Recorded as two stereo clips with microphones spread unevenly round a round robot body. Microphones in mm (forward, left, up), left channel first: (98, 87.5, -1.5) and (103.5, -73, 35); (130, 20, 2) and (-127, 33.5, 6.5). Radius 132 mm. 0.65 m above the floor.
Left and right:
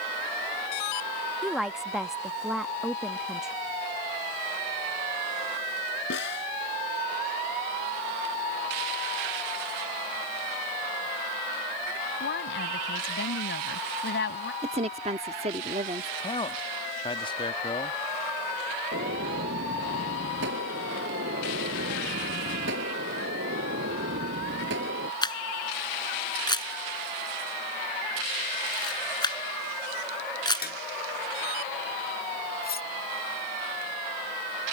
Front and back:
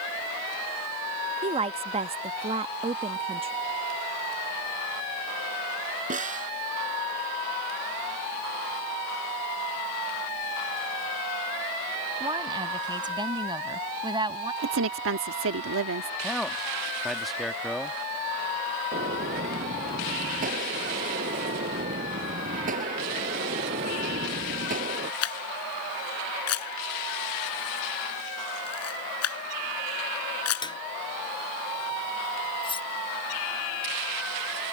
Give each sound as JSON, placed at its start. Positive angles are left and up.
{"t": 1.4, "sound": "a woman speaking", "azimuth_deg": 155}
{"t": 6.1, "sound": "a snare drum", "azimuth_deg": 115}
{"t": 12.2, "sound": "a woman speaking", "azimuth_deg": 105}
{"t": 14.6, "sound": "a woman speaking", "azimuth_deg": -150}
{"t": 16.2, "sound": "a man speaking", "azimuth_deg": 85}
{"t": 18.9, "sound": "a gunshot", "azimuth_deg": -120}
{"t": 25.2, "sound": "a camera shutter", "azimuth_deg": 30}
{"t": 30.6, "sound": "a clap", "azimuth_deg": 70}
{"t": 32.6, "sound": "cutlery clinking", "azimuth_deg": 70}